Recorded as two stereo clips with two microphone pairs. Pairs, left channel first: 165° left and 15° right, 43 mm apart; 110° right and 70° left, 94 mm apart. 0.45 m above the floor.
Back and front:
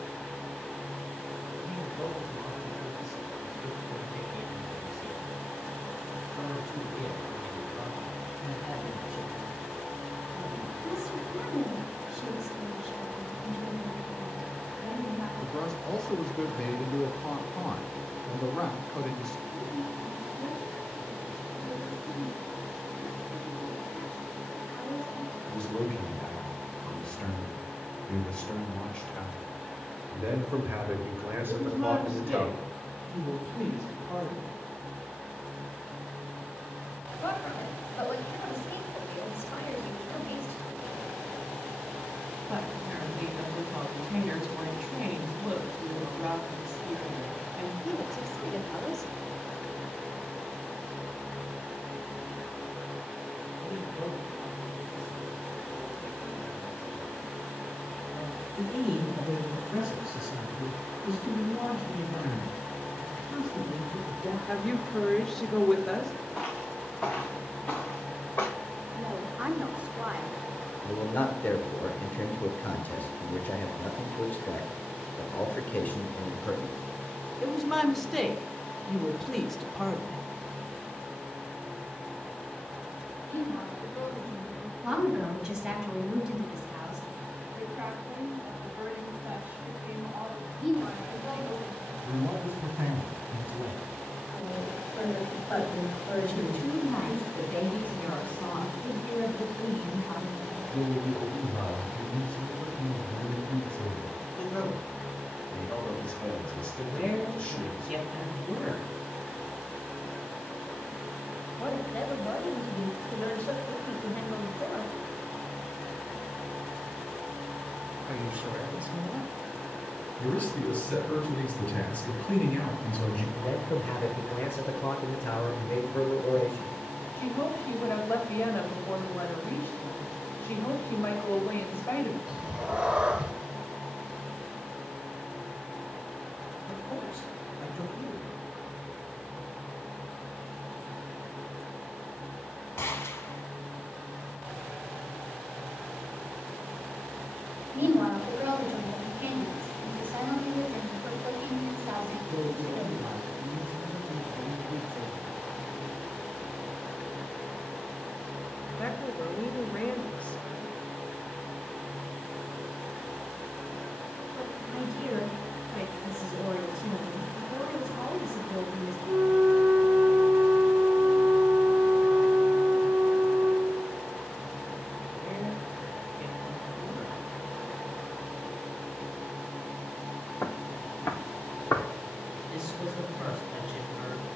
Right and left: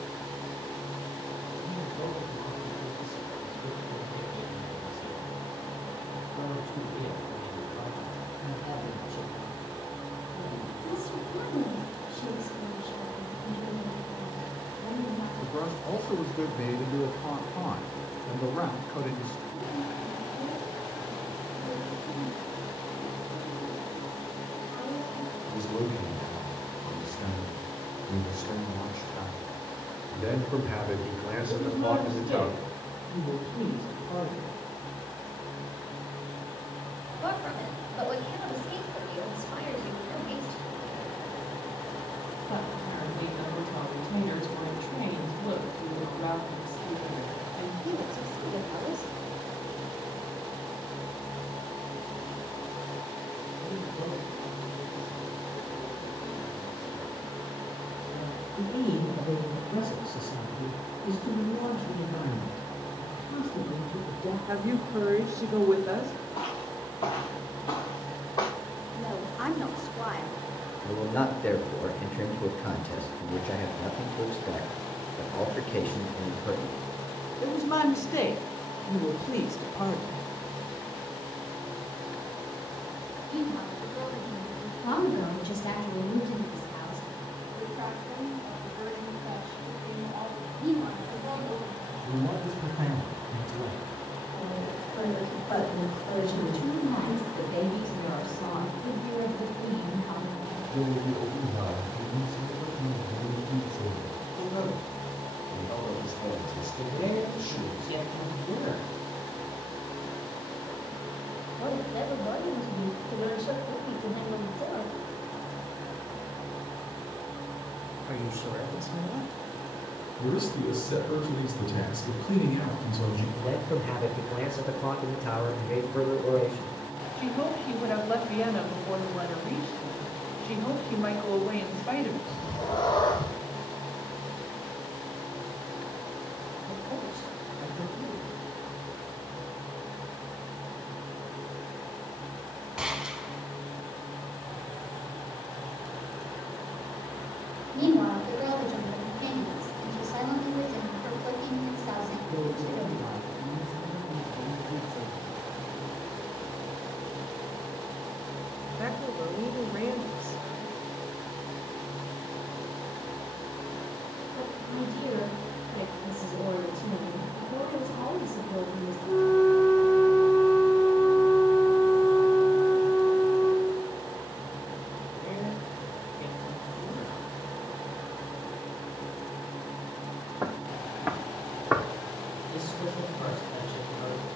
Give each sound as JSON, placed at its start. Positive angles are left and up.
{"t": 1.6, "sound": "a man speaking", "azimuth_deg": -105, "distance_m": 3.5}
{"t": 8.4, "sound": "a woman speaking", "azimuth_deg": -95, "distance_m": 6.0}
{"t": 10.8, "sound": "a woman speaking", "azimuth_deg": -105, "distance_m": 3.5}
{"t": 15.4, "sound": "a man speaking", "azimuth_deg": -140, "distance_m": 0.7}
{"t": 19.5, "sound": "a woman speaking", "azimuth_deg": -120, "distance_m": 5.5}
{"t": 25.5, "sound": "a man speaking", "azimuth_deg": -135, "distance_m": 2.0}
{"t": 30.1, "sound": "a man speaking", "azimuth_deg": -5, "distance_m": 1.6}
{"t": 31.5, "sound": "a woman speaking", "azimuth_deg": -105, "distance_m": 5.0}
{"t": 37.2, "sound": "a woman speaking", "azimuth_deg": 180, "distance_m": 2.0}
{"t": 42.5, "sound": "a woman speaking", "azimuth_deg": -90, "distance_m": 2.5}
{"t": 47.8, "sound": "a woman speaking", "azimuth_deg": 85, "distance_m": 1.1}
{"t": 53.6, "sound": "a man speaking", "azimuth_deg": -100, "distance_m": 5.0}
{"t": 58.5, "sound": "a man speaking", "azimuth_deg": -110, "distance_m": 5.5}
{"t": 64.5, "sound": "a woman speaking", "azimuth_deg": 90, "distance_m": 0.9}
{"t": 66.4, "sound": "footsteps", "azimuth_deg": -110, "distance_m": 2.5}
{"t": 69.0, "sound": "a woman speaking", "azimuth_deg": -30, "distance_m": 0.9}
{"t": 70.8, "sound": "a man speaking", "azimuth_deg": -175, "distance_m": 1.3}
{"t": 77.4, "sound": "a woman speaking", "azimuth_deg": -110, "distance_m": 0.9}
{"t": 83.2, "sound": "a woman speaking", "azimuth_deg": 170, "distance_m": 1.3}
{"t": 84.8, "sound": "a woman speaking", "azimuth_deg": -95, "distance_m": 3.0}
{"t": 87.6, "sound": "a woman speaking", "azimuth_deg": 35, "distance_m": 2.5}
{"t": 90.6, "sound": "a woman speaking", "azimuth_deg": 80, "distance_m": 1.2}
{"t": 92.0, "sound": "a man speaking", "azimuth_deg": 30, "distance_m": 2.5}
{"t": 94.3, "sound": "a woman speaking", "azimuth_deg": -140, "distance_m": 3.0}
{"t": 96.3, "sound": "a woman speaking", "azimuth_deg": -140, "distance_m": 3.5}
{"t": 100.4, "sound": "a man speaking", "azimuth_deg": 115, "distance_m": 2.5}
{"t": 104.3, "sound": "a man speaking", "azimuth_deg": -130, "distance_m": 2.5}
{"t": 106.9, "sound": "a man speaking", "azimuth_deg": -100, "distance_m": 6.0}
{"t": 111.6, "sound": "a woman speaking", "azimuth_deg": -140, "distance_m": 2.5}
{"t": 118.1, "sound": "a man speaking", "azimuth_deg": 25, "distance_m": 1.1}
{"t": 120.2, "sound": "a man speaking", "azimuth_deg": -135, "distance_m": 4.5}
{"t": 123.3, "sound": "a man speaking", "azimuth_deg": 180, "distance_m": 1.2}
{"t": 127.2, "sound": "a woman speaking", "azimuth_deg": 180, "distance_m": 1.8}
{"t": 132.3, "sound": "a cat meowing", "azimuth_deg": -75, "distance_m": 0.5}
{"t": 136.7, "sound": "a man speaking", "azimuth_deg": 105, "distance_m": 1.4}
{"t": 142.8, "sound": "a gunshot", "azimuth_deg": 150, "distance_m": 0.8}
{"t": 147.7, "sound": "a woman speaking", "azimuth_deg": 20, "distance_m": 2.0}
{"t": 152.0, "sound": "a man speaking", "azimuth_deg": 25, "distance_m": 1.3}
{"t": 158.7, "sound": "a woman speaking", "azimuth_deg": 125, "distance_m": 0.9}
{"t": 164.3, "sound": "a woman speaking", "azimuth_deg": -95, "distance_m": 6.0}
{"t": 169.1, "sound": "a flute", "azimuth_deg": -45, "distance_m": 0.6}
{"t": 175.2, "sound": "a man speaking", "azimuth_deg": -105, "distance_m": 1.4}
{"t": 180.4, "sound": "footsteps", "azimuth_deg": 130, "distance_m": 1.2}
{"t": 182.5, "sound": "a man speaking", "azimuth_deg": -95, "distance_m": 4.5}